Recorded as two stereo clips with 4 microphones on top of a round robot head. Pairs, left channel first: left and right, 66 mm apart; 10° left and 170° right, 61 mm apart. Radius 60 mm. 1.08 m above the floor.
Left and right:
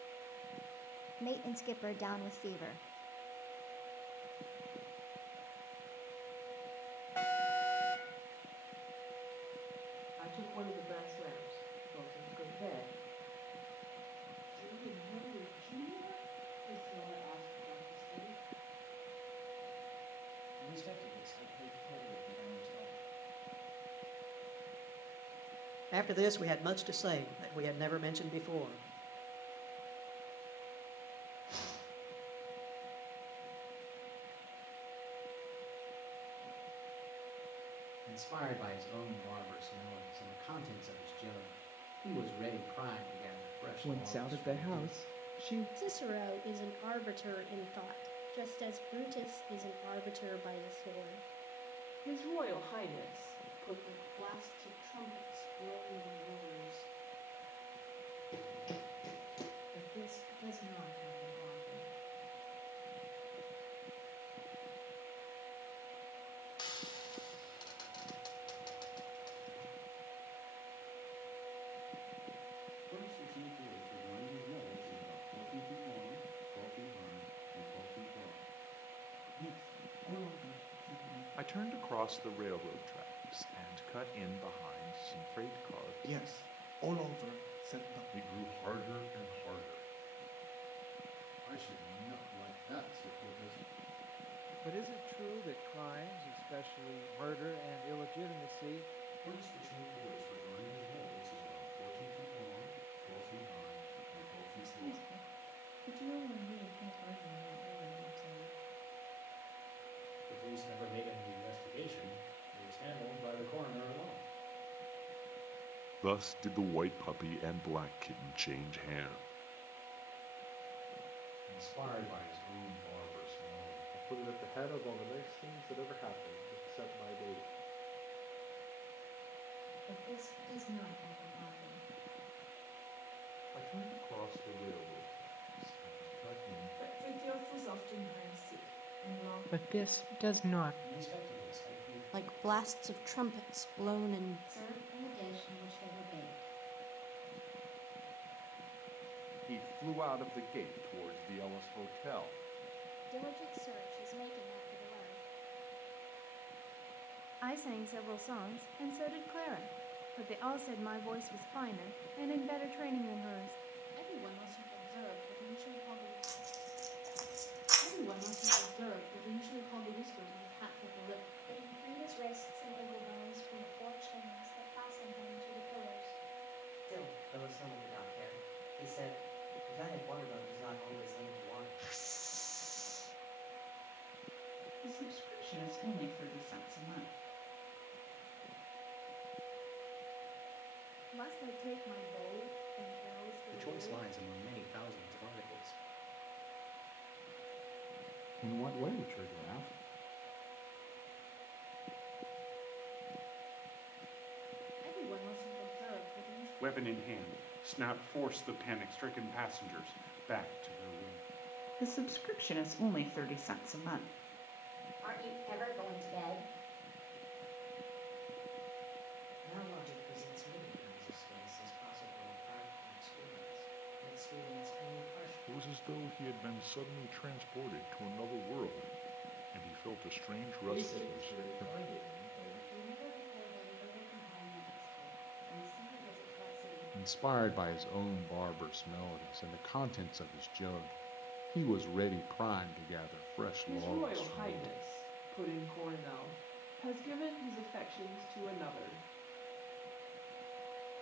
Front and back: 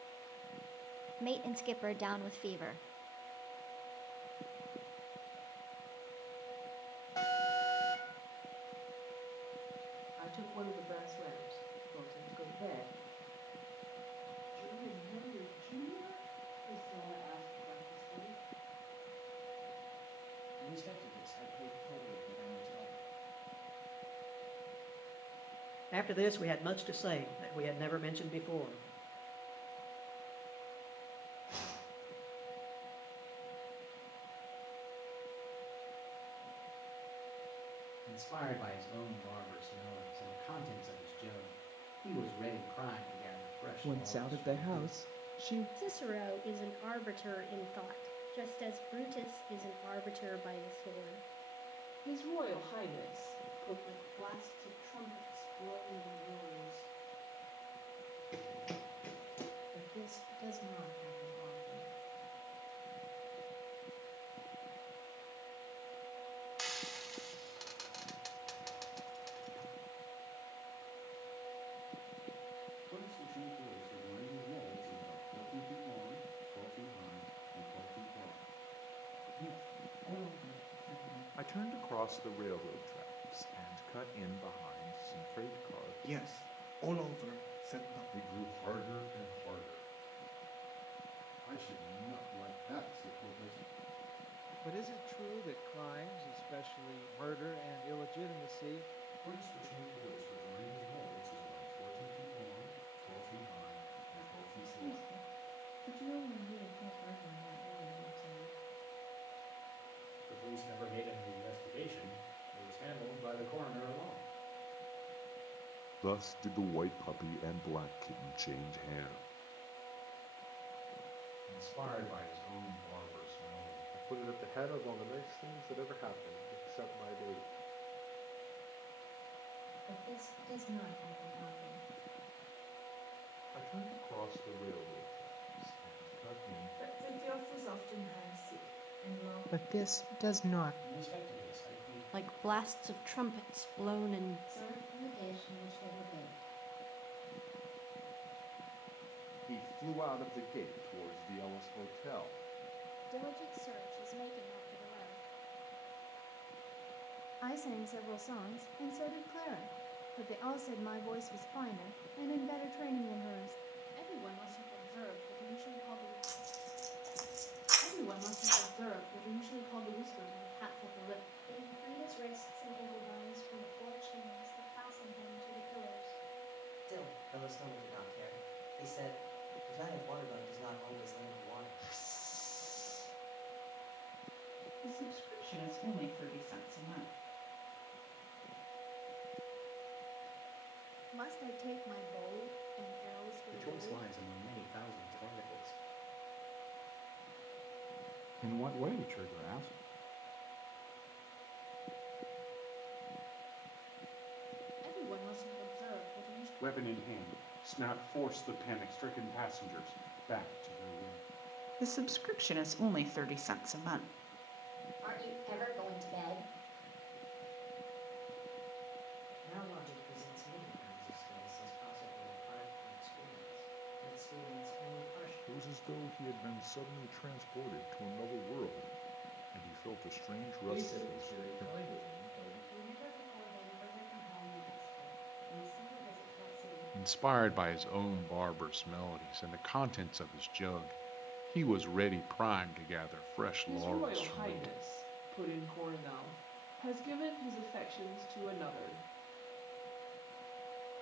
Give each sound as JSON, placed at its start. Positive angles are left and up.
{"t": 1.2, "sound": "a woman speaking", "azimuth_deg": 125, "distance_m": 0.6}
{"t": 7.2, "sound": "an alarm", "azimuth_deg": 35, "distance_m": 2.0}
{"t": 10.2, "sound": "a woman speaking", "azimuth_deg": -155, "distance_m": 2.5}
{"t": 14.5, "sound": "a woman speaking", "azimuth_deg": -110, "distance_m": 3.0}
{"t": 20.6, "sound": "a man speaking", "azimuth_deg": -85, "distance_m": 6.5}
{"t": 25.9, "sound": "a man speaking", "azimuth_deg": -55, "distance_m": 1.1}
{"t": 31.5, "sound": "a whoosh", "azimuth_deg": -105, "distance_m": 6.5}
{"t": 38.1, "sound": "a man speaking", "azimuth_deg": -50, "distance_m": 3.5}
{"t": 43.8, "sound": "a woman speaking", "azimuth_deg": -165, "distance_m": 0.6}
{"t": 45.8, "sound": "a woman speaking", "azimuth_deg": -95, "distance_m": 0.9}
{"t": 52.0, "sound": "a woman speaking", "azimuth_deg": 25, "distance_m": 2.5}
{"t": 53.8, "sound": "a woman speaking", "azimuth_deg": -105, "distance_m": 7.5}
{"t": 58.3, "sound": "running footsteps", "azimuth_deg": 120, "distance_m": 1.4}
{"t": 59.7, "sound": "a woman speaking", "azimuth_deg": -150, "distance_m": 3.5}
{"t": 66.6, "sound": "frying", "azimuth_deg": 100, "distance_m": 1.8}
{"t": 72.9, "sound": "a man speaking", "azimuth_deg": -125, "distance_m": 2.0}
{"t": 79.3, "sound": "a man speaking", "azimuth_deg": -115, "distance_m": 6.5}
{"t": 81.4, "sound": "a man speaking", "azimuth_deg": -15, "distance_m": 1.1}
{"t": 86.0, "sound": "a man speaking", "azimuth_deg": -85, "distance_m": 1.5}
{"t": 88.1, "sound": "a man speaking", "azimuth_deg": 20, "distance_m": 1.8}
{"t": 91.4, "sound": "a man speaking", "azimuth_deg": -105, "distance_m": 6.0}
{"t": 94.6, "sound": "a man speaking", "azimuth_deg": -50, "distance_m": 0.7}
{"t": 99.2, "sound": "a man speaking", "azimuth_deg": -125, "distance_m": 6.5}
{"t": 104.5, "sound": "a woman speaking", "azimuth_deg": -65, "distance_m": 1.9}
{"t": 110.3, "sound": "a man speaking", "azimuth_deg": -115, "distance_m": 4.5}
{"t": 116.0, "sound": "a man speaking", "azimuth_deg": -10, "distance_m": 0.5}
{"t": 121.5, "sound": "a man speaking", "azimuth_deg": -110, "distance_m": 6.5}
{"t": 123.9, "sound": "a man speaking", "azimuth_deg": 170, "distance_m": 1.3}
{"t": 129.9, "sound": "a woman speaking", "azimuth_deg": -140, "distance_m": 4.0}
{"t": 133.5, "sound": "a man speaking", "azimuth_deg": 60, "distance_m": 2.5}
{"t": 136.8, "sound": "a woman speaking", "azimuth_deg": -110, "distance_m": 3.5}
{"t": 139.5, "sound": "a woman speaking", "azimuth_deg": 25, "distance_m": 0.5}
{"t": 140.8, "sound": "a man speaking", "azimuth_deg": -55, "distance_m": 7.5}
{"t": 142.1, "sound": "a woman speaking", "azimuth_deg": -105, "distance_m": 0.7}
{"t": 144.5, "sound": "a woman speaking", "azimuth_deg": -15, "distance_m": 3.0}
{"t": 149.5, "sound": "a man speaking", "azimuth_deg": -30, "distance_m": 1.2}
{"t": 153.1, "sound": "a woman speaking", "azimuth_deg": 45, "distance_m": 2.5}
{"t": 157.4, "sound": "a woman speaking", "azimuth_deg": -25, "distance_m": 1.1}
{"t": 164.0, "sound": "a woman speaking", "azimuth_deg": -75, "distance_m": 2.0}
{"t": 166.2, "sound": "tearing paper", "azimuth_deg": -130, "distance_m": 1.4}
{"t": 167.8, "sound": "a woman speaking", "azimuth_deg": -85, "distance_m": 4.5}
{"t": 171.5, "sound": "a woman speaking", "azimuth_deg": -60, "distance_m": 5.0}
{"t": 176.9, "sound": "a man speaking", "azimuth_deg": -165, "distance_m": 5.0}
{"t": 181.8, "sound": "a hiss", "azimuth_deg": 5, "distance_m": 1.3}
{"t": 184.8, "sound": "a woman speaking", "azimuth_deg": -105, "distance_m": 6.0}
{"t": 191.1, "sound": "a woman speaking", "azimuth_deg": 150, "distance_m": 1.9}
{"t": 193.5, "sound": "a man speaking", "azimuth_deg": -5, "distance_m": 2.5}
{"t": 198.4, "sound": "a man speaking", "azimuth_deg": 145, "distance_m": 0.9}
{"t": 204.8, "sound": "a woman speaking", "azimuth_deg": -160, "distance_m": 2.0}
{"t": 206.6, "sound": "a man speaking", "azimuth_deg": -15, "distance_m": 1.8}
{"t": 211.8, "sound": "a woman speaking", "azimuth_deg": 150, "distance_m": 1.0}
{"t": 215.0, "sound": "a woman speaking", "azimuth_deg": -160, "distance_m": 5.0}
{"t": 219.4, "sound": "a man speaking", "azimuth_deg": -110, "distance_m": 4.5}
{"t": 225.5, "sound": "a man speaking", "azimuth_deg": -25, "distance_m": 0.8}
{"t": 230.7, "sound": "a man speaking", "azimuth_deg": -140, "distance_m": 4.5}
{"t": 232.7, "sound": "a woman speaking", "azimuth_deg": -115, "distance_m": 7.5}
{"t": 236.9, "sound": "a man speaking", "azimuth_deg": 115, "distance_m": 0.5}
{"t": 243.7, "sound": "a woman speaking", "azimuth_deg": -165, "distance_m": 1.8}